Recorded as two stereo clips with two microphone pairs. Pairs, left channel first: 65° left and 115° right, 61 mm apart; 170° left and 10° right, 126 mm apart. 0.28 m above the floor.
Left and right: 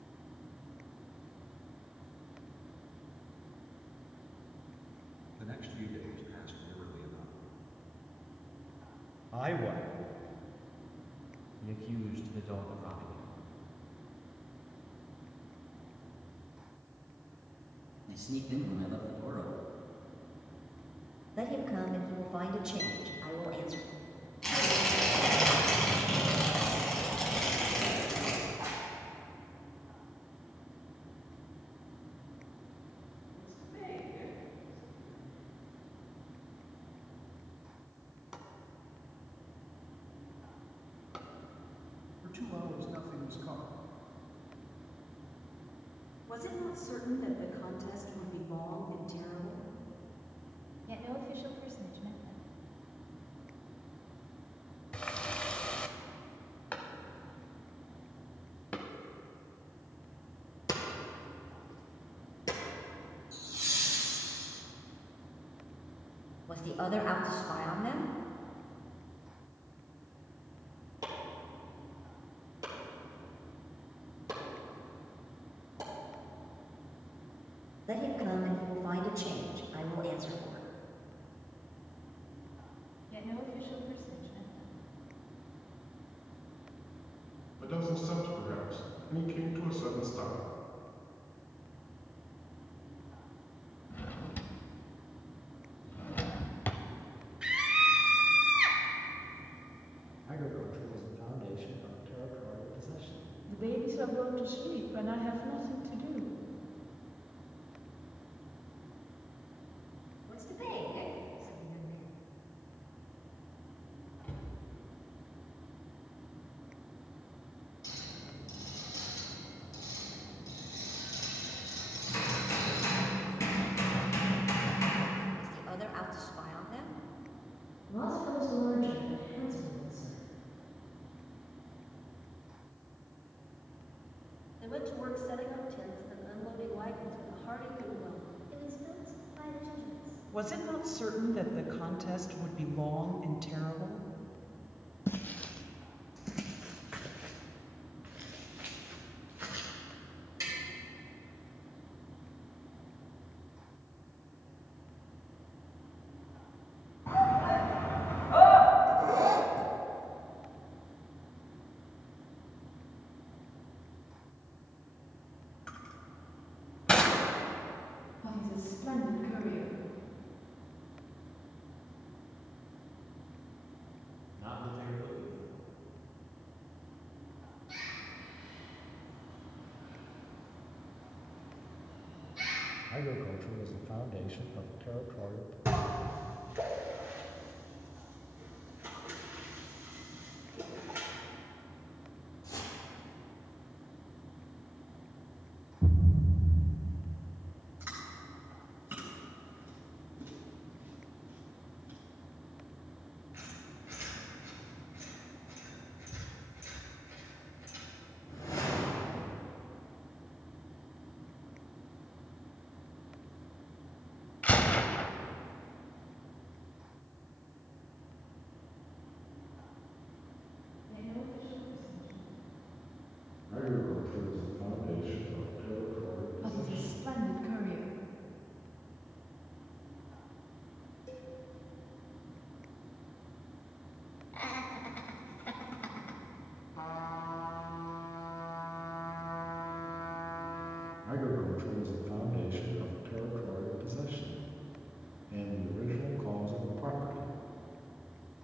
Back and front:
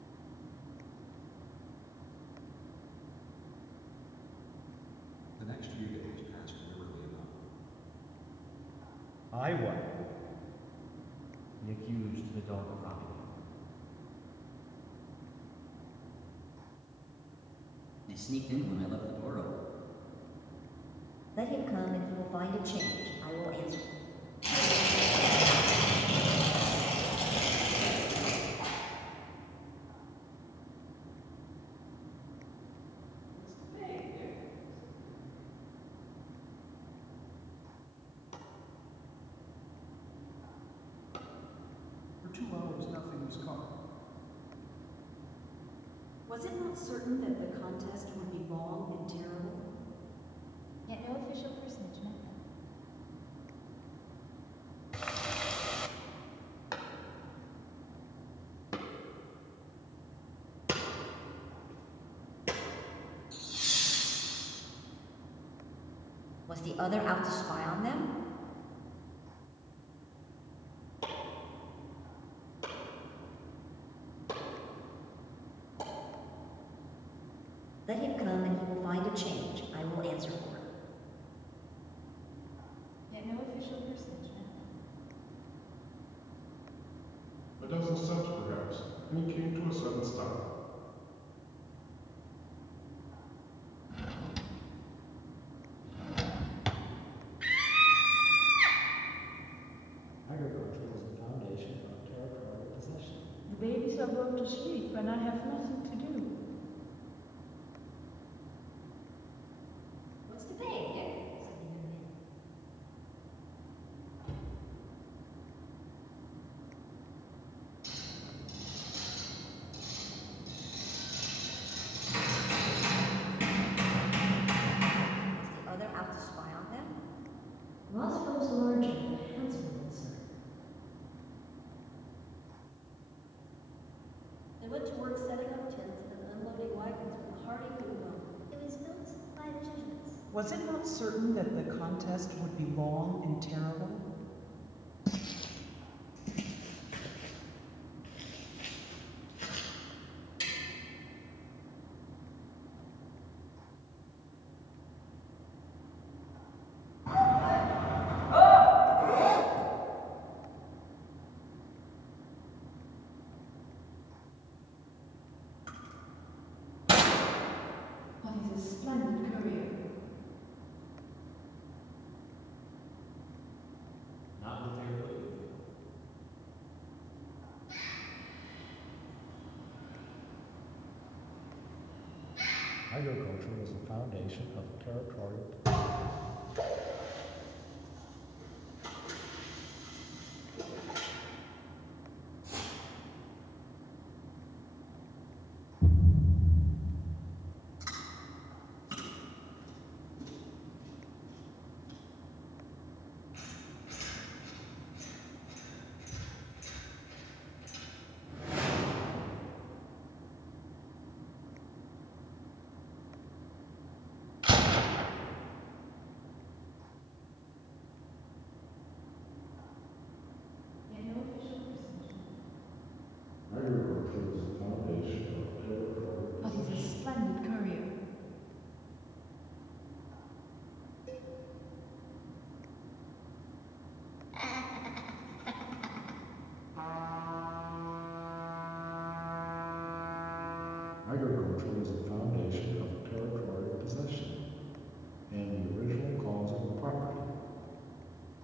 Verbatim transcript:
The next few days passed wearily enough. I won. He accused the dog of robbing him. I sneaked in when I left the door open. Let him come and he will find a change. I will answer. For two hours, nothing was caught. Was it not certain that the contest would be long and terrible? Yet no official personage met them. Was the other out to spy on them? Let him come and he will find a change. I will answer for it. Yet no official personage met them. A dozen steps, perhaps, and he came to a sudden stop. Agriculture is the foundation of territorial possession. The babies are brought to sleep and I have nothing to do. What's the thing, eh? Was the other out to spy on them? Roscoe is larger and handsomer than Sir. They went to work setting up tents and unloading wagons with a hearty goodwill. It was built by the Jesuits. Was it not certain that the contest would be long and terrible? Oh, he's a splendid courier. Not what they were looking for. Agriculture was the foundation of territorial. Agriculture is the foundation of territorial. But he's a splendid courier. Agriculture was the foundation of territorial possession and the original cause of property.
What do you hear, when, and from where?
5.4 s a man speaking: 165° right, 1.8 m
9.3 s a man speaking: 55° right, 1.0 m
11.6 s a man speaking: 150° left, 1.2 m
18.1 s a man speaking: 105° right, 3 m
21.4 s a woman speaking: 170° right, 1.0 m
22.8 s a clink: 50° left, 2.5 m
24.4 s tearing paper: 145° left, 2.5 m
28.5 s a crack: 150° right, 2.5 m
33.3 s a woman speaking: 120° left, 4 m
38.3 s chopping: 165° left, 1.2 m
42.2 s a man speaking: 130° right, 2 m
46.3 s a woman speaking: 45° left, 2.5 m
50.9 s a woman speaking: 145° right, 1.3 m
54.9 s a running tap: 95° left, 0.6 m
56.7 s a clap: 120° left, 1.2 m
60.7 s hammering: 65° left, 1.6 m
63.3 s laughter: 105° right, 1.6 m
66.5 s a woman speaking: 85° left, 1.0 m
71.0 s chopping: 130° right, 3.5 m
77.9 s a woman speaking: 95° right, 3.5 m
83.1 s a woman speaking: 115° left, 2.5 m
87.6 s a man speaking: 140° left, 3.5 m
93.9 s a drawer: 75° left, 0.6 m
97.4 s a scream: 70° right, 1.2 m
100.2 s a man speaking: 170° left, 3 m
103.5 s a woman speaking: 125° right, 1.4 m
110.3 s a woman speaking: 30° left, 2.5 m
114.2 s a cupboard door: 120° left, 2 m
117.8 s a clink: 60° left, 4 m
122.1 s hammering: 60° left, 2 m
125.4 s a woman speaking: 15° right, 1.1 m
127.9 s a woman speaking: 75° left, 3.5 m
134.6 s a woman speaking: straight ahead, 1.9 m
138.5 s a woman speaking: 115° right, 1.3 m
140.3 s a woman speaking: 40° right, 1.1 m
145.1 s footsteps: 110° left, 0.6 m; by 149.7 s 175° right, 2.5 m
150.4 s tapping: 140° right, 4 m
157.1 s a shout: 105° left, 2 m
158.9 s a zipper: 115° right, 0.9 m
165.7 s crushing: 5° right, 1.2 m
168.2 s a woman speaking: 120° left, 4.5 m
174.4 s a man speaking: 130° right, 2.5 m
177.7 s a bird: 160° left, 4 m
182.9 s a man speaking: 100° left, 1.0 m
185.7 s dishes clattering: 70° right, 2.5 m
192.4 s a whoosh: 55° left, 2.5 m
195.8 s a thud: 170° right, 1.3 m
197.8 s chewing: 70° right, 3.5 m
203.3 s a squeak: 160° right, 3.5 m
208.3 s a whoosh: 65° left, 3 m
214.4 s a gunshot: 15° left, 0.5 m
220.9 s a woman speaking: 80° left, 3.5 m
223.5 s a man speaking: 145° left, 3.5 m
226.4 s a woman speaking: 85° right, 2 m
231.1 s a cowbell: 100° left, 1.8 m
234.3 s laughter: 95° left, 1.4 m
236.8 s a trumpet: 55° left, 1.0 m
241.0 s a man speaking: 70° right, 2.5 m